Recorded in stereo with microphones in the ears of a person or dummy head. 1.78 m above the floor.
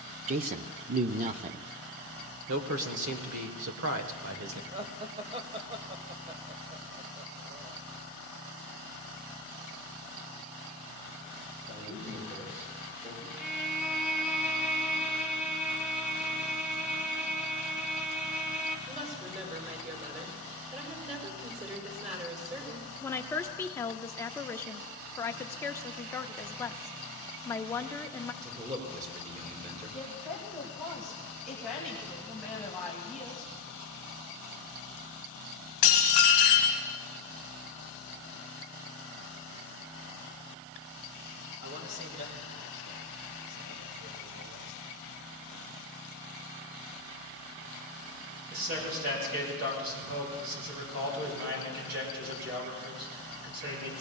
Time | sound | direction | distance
0.3 | a man speaking | 40° right (ahead or behind) | 0.5 m
2.5 | a man speaking | 65° right (ahead or behind) | 1.2 m
4.7 | laughter | 30° right (ahead or behind) | 1.4 m
11.7 | a man speaking | 40° right (ahead or behind) | 7 m
13.4 | a violin | 10° right (ahead or behind) | 1.7 m
18.9 | a woman speaking | 40° right (ahead or behind) | 5 m
23.0 | a woman speaking | 15° left (ahead or behind) | 0.5 m
28.4 | a man speaking | 40° right (ahead or behind) | 3.5 m
29.9 | a woman speaking | 5° left (ahead or behind) | 1.9 m
35.8 | dishes clattering | 45° left (ahead or behind) | 2 m
41.6 | a man speaking | 35° right (ahead or behind) | 4 m
48.5 | a man speaking | 80° right | 6.5 m